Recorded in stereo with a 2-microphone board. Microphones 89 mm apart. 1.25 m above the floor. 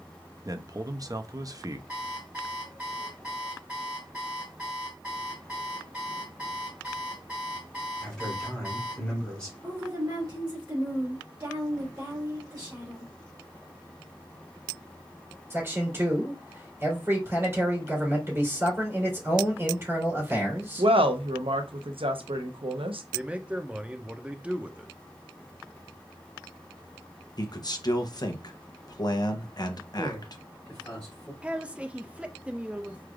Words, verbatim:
then pulled himself to his feet. After a time, the numbers over the mountains of the moon, down the valley of the shadow. Section two. Every planetary government to be sovereign in its own internal affairs. Well, he remarked with exasperating coolness. They make their money, and what do they do with it? He could still think, plan, and act. Carelessly, he flicked the mule with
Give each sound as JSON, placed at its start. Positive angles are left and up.
{"t": 0.5, "sound": "a man speaking", "side_deg": -40, "distance_m": 0.5}
{"t": 1.9, "sound": "an alarm clock", "side_deg": -15, "distance_m": 3.5}
{"t": 8.0, "sound": "a man speaking", "side_deg": 10, "distance_m": 2.5}
{"t": 9.6, "sound": "a woman speaking", "side_deg": -25, "distance_m": 2.5}
{"t": 15.5, "sound": "a man speaking", "side_deg": -25, "distance_m": 3.5}
{"t": 20.8, "sound": "a woman speaking", "side_deg": -85, "distance_m": 0.7}
{"t": 23.1, "sound": "a man speaking", "side_deg": -15, "distance_m": 0.6}
{"t": 27.4, "sound": "a man speaking", "side_deg": 45, "distance_m": 0.8}
{"t": 29.9, "sound": "a man speaking", "side_deg": 10, "distance_m": 3.0}
{"t": 31.4, "sound": "a woman speaking", "side_deg": -15, "distance_m": 0.5}